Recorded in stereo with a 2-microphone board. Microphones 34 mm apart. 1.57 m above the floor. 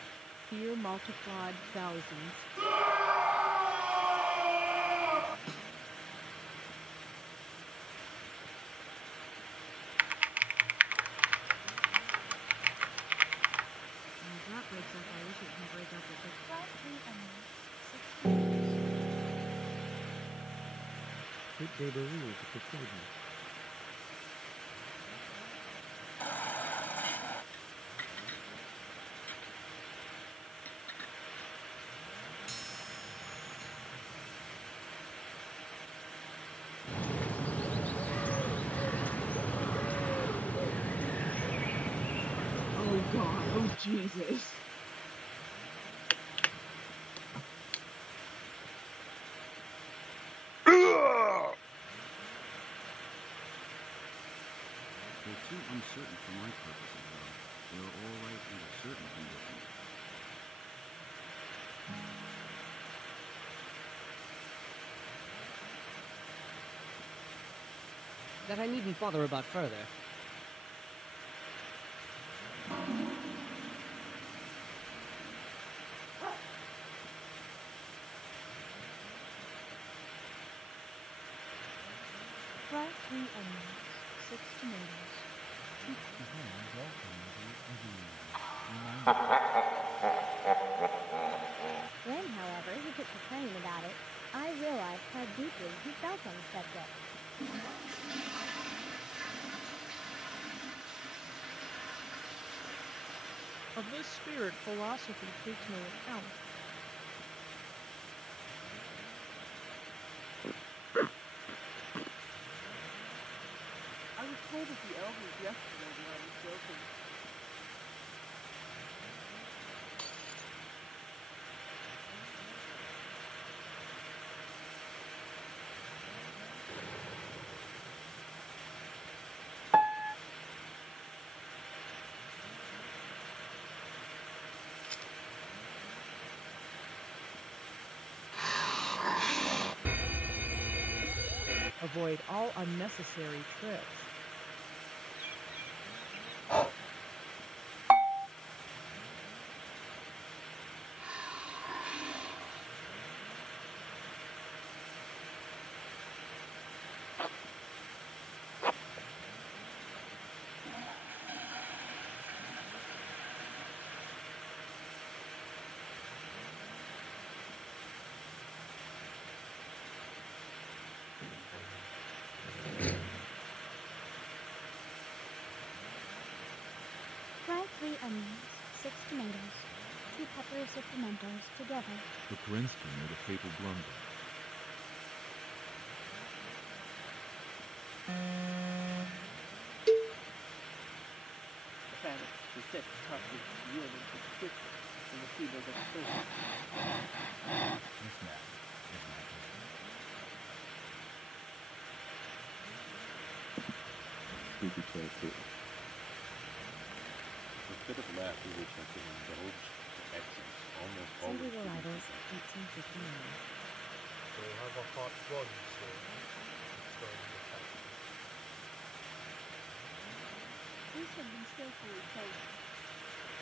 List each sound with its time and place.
0.5 s a woman speaking: 50° right (ahead or behind)
2.6 s a scream: 35° right (ahead or behind)
5.5 s a snare drum: 5° right (ahead or behind)
10.0 s typing on a keyboard: 50° right (ahead or behind)
14.2 s a woman speaking: 30° left (ahead or behind)
16.5 s a woman speaking: 25° left (ahead or behind)
18.2 s a piano: 80° right
21.6 s a man speaking: 10° left (ahead or behind)
26.2 s a baby crying: 65° left (ahead or behind)
27.5 s dishes clattering: 60° left (ahead or behind)
32.5 s a chime: centre (ahead or behind)
36.9 s a bird: 50° left (ahead or behind)
42.8 s a woman speaking: 50° left (ahead or behind)
46.1 s crushing: 50° left (ahead or behind)
50.7 s a scream: 15° left (ahead or behind)
55.2 s a man speaking: 40° left (ahead or behind)
61.9 s a guitar: 55° right (ahead or behind)
68.5 s a man speaking: 25° right (ahead or behind)
72.6 s dripping: 80° right
76.2 s a dog barking: 35° right (ahead or behind)
82.7 s a woman speaking: 30° left (ahead or behind)
86.2 s a man speaking: 65° right (ahead or behind)
88.3 s laughter: 30° left (ahead or behind)
92.0 s a woman speaking: 50° right (ahead or behind)
97.4 s a toilet flushing: 20° right (ahead or behind)
103.8 s a woman speaking: centre (ahead or behind)
110.4 s a zipper: 65° left (ahead or behind)
114.2 s a woman speaking: 70° right (ahead or behind)
120.0 s breaking glass: 35° left (ahead or behind)
126.7 s an explosion: 60° left (ahead or behind)
129.7 s a piano: 35° right (ahead or behind)
134.8 s a rattle: 35° left (ahead or behind)
138.3 s a hiss: 15° left (ahead or behind)
139.8 s a fire alarm: 65° right (ahead or behind)
141.8 s a woman speaking: 75° right (ahead or behind)
145.1 s a bird: 75° right (ahead or behind)
146.5 s breathing: 40° left (ahead or behind)
147.9 s a bell: 60° right (ahead or behind)
151.0 s a hiss: 35° right (ahead or behind)
157.2 s a zipper: 65° left (ahead or behind)
160.6 s a toilet flushing: 65° right (ahead or behind)
171.2 s a rattle: 50° left (ahead or behind)
177.5 s a woman speaking: 75° left (ahead or behind)
182.3 s a man speaking: 75° right (ahead or behind)
188.1 s an alarm: 75° right (ahead or behind)
189.9 s a cowbell: 10° left (ahead or behind)
191.9 s a man speaking: 60° left (ahead or behind)
195.7 s breathing: 60° left (ahead or behind)
198.0 s a man speaking: 80° right
203.6 s a squeak: 65° left (ahead or behind)
207.7 s a man speaking: 45° right (ahead or behind)
211.2 s a woman speaking: 80° left
214.4 s a man speaking: 35° left (ahead or behind)
220.9 s a woman speaking: 15° right (ahead or behind)